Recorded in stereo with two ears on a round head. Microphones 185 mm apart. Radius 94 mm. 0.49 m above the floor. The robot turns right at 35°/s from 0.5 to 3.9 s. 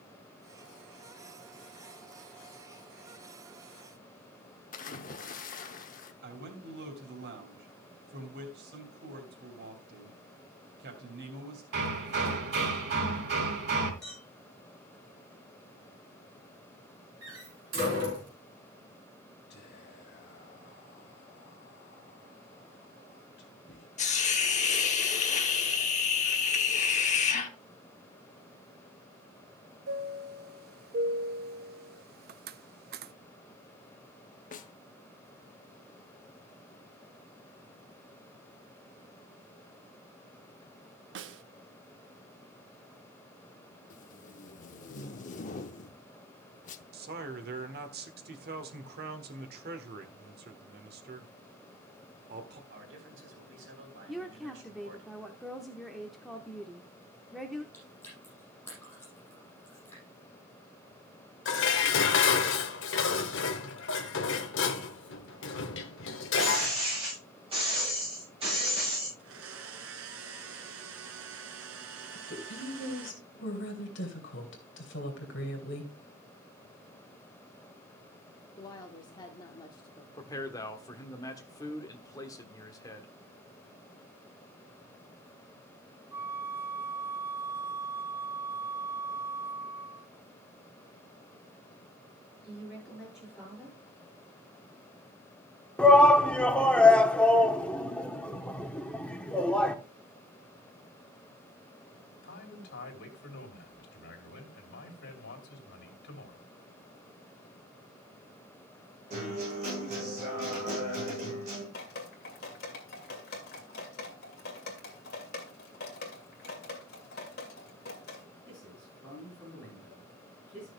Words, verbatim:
I went below to the lounge, from which some chords were wafted. Captain Nemo was... Sire, there are not sixty thousand crowns in the treasury, answered the minister. All Our differences will be settled by... You are captivated by what girls of your age call beauty. Regular... The evenings were rather difficult to fill up agreeably. Wilders had not much to cook. Prepare thou for him the magic food and place it near his head. Do you recollect your father? Drop me your heart, asshole! The light. Time and tide wait for no man, Mister Maggerlin, and my friend wants his money tomorrow. Kisses flung from the window. Kisses.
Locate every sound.
4.7 s a splash: 40° left (ahead or behind), 0.9 m
6.2 s a man speaking: 55° right (ahead or behind), 3 m
11.7 s hammering: 55° right (ahead or behind), 3 m
14.0 s a clink: 5° left (ahead or behind), 7 m
17.2 s a door slam: 45° right (ahead or behind), 5 m
19.5 s whispering: 45° left (ahead or behind), 3 m
24.0 s a hiss: 35° left (ahead or behind), 1.1 m
29.9 s a chime: 50° right (ahead or behind), 0.5 m
34.5 s a snare drum: 40° left (ahead or behind), 0.8 m
41.1 s a snare drum: 60° right (ahead or behind), 0.7 m
43.9 s tape being pulled: 40° left (ahead or behind), 0.6 m
46.9 s a man speaking: 50° right (ahead or behind), 1.3 m
52.7 s a man speaking: 65° right (ahead or behind), 3.5 m
54.1 s a woman speaking: centre (ahead or behind), 0.8 m
57.7 s chewing: 10° left (ahead or behind), 7.5 m
61.5 s dishes clattering: 65° left (ahead or behind), 1.1 m
66.4 s breaking glass: 25° right (ahead or behind), 7 m
69.2 s a blender: 80° right, 1.4 m
72.1 s a woman speaking: 60° left (ahead or behind), 2.5 m
78.6 s a woman speaking: 20° left (ahead or behind), 1.0 m
80.1 s a man speaking: 15° left (ahead or behind), 1.3 m
86.1 s a flute: 10° right (ahead or behind), 0.6 m
92.4 s a woman speaking: centre (ahead or behind), 8 m
95.8 s a shout: 5° left (ahead or behind), 1.1 m
102.2 s a man speaking: 60° left (ahead or behind), 3 m
109.1 s a guitar: 30° right (ahead or behind), 8 m
111.7 s dripping: 50° left (ahead or behind), 2.5 m
118.5 s a man speaking: 5° left (ahead or behind), 7.5 m